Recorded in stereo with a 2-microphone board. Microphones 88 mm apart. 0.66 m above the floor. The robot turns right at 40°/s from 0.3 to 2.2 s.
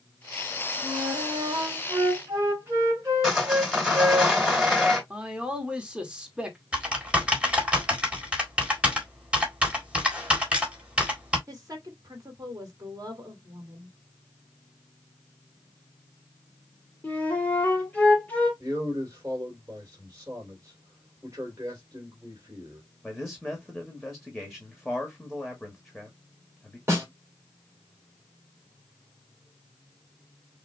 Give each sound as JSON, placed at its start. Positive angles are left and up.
{"t": 0.8, "sound": "a flute", "azimuth_deg": -85, "distance_m": 2.5}
{"t": 3.2, "sound": "sawing", "side_deg": 0, "distance_m": 2.0}
{"t": 5.1, "sound": "a man speaking", "side_deg": -10, "distance_m": 1.3}
{"t": 6.7, "sound": "typing on a keyboard", "side_deg": -15, "distance_m": 1.6}
{"t": 11.5, "sound": "a woman speaking", "side_deg": -45, "distance_m": 2.5}
{"t": 17.0, "sound": "a flute", "side_deg": 20, "distance_m": 1.6}
{"t": 18.6, "sound": "a man speaking", "side_deg": -35, "distance_m": 3.0}
{"t": 23.0, "sound": "a man speaking", "side_deg": 0, "distance_m": 1.3}
{"t": 26.9, "sound": "a snare drum", "side_deg": -30, "distance_m": 2.5}